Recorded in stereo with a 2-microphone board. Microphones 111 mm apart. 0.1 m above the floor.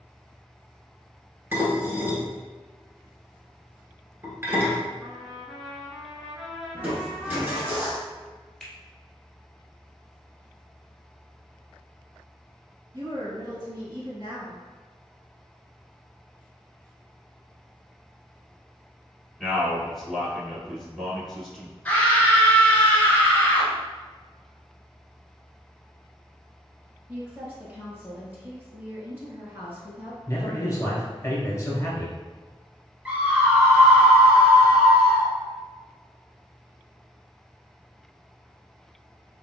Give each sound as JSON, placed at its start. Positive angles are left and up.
{"t": 1.5, "sound": "dishes clattering", "side_deg": -25, "distance_m": 1.1}
{"t": 5.0, "sound": "a trumpet", "side_deg": 0, "distance_m": 0.9}
{"t": 6.7, "sound": "crushing", "side_deg": -20, "distance_m": 1.3}
{"t": 8.6, "sound": "a finger snap", "side_deg": 5, "distance_m": 1.3}
{"t": 12.9, "sound": "a woman speaking", "side_deg": -45, "distance_m": 1.7}
{"t": 19.4, "sound": "a man speaking", "side_deg": 0, "distance_m": 1.6}
{"t": 21.9, "sound": "a scream", "side_deg": 15, "distance_m": 1.1}
{"t": 27.1, "sound": "a woman speaking", "side_deg": -20, "distance_m": 1.2}
{"t": 30.3, "sound": "a man speaking", "side_deg": 30, "distance_m": 1.3}
{"t": 33.0, "sound": "a scream", "side_deg": -15, "distance_m": 1.6}